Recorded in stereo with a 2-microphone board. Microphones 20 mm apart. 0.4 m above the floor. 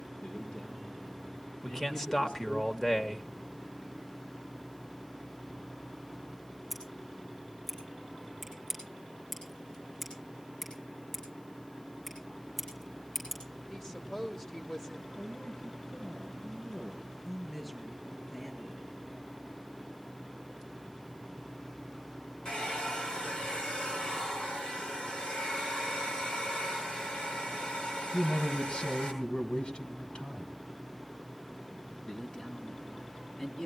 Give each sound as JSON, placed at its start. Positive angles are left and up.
{"t": 0.2, "sound": "a man speaking", "side_deg": 55, "distance_m": 8.0}
{"t": 1.6, "sound": "a man speaking", "side_deg": 25, "distance_m": 1.1}
{"t": 6.7, "sound": "scissors", "side_deg": 5, "distance_m": 8.0}
{"t": 13.7, "sound": "a woman speaking", "side_deg": 15, "distance_m": 1.3}
{"t": 15.1, "sound": "a man speaking", "side_deg": 80, "distance_m": 7.5}
{"t": 17.2, "sound": "a woman speaking", "side_deg": 0, "distance_m": 6.0}
{"t": 22.4, "sound": "a hair dryer", "side_deg": 65, "distance_m": 5.0}
{"t": 28.1, "sound": "a man speaking", "side_deg": 65, "distance_m": 2.5}
{"t": 32.1, "sound": "a man speaking", "side_deg": 30, "distance_m": 2.5}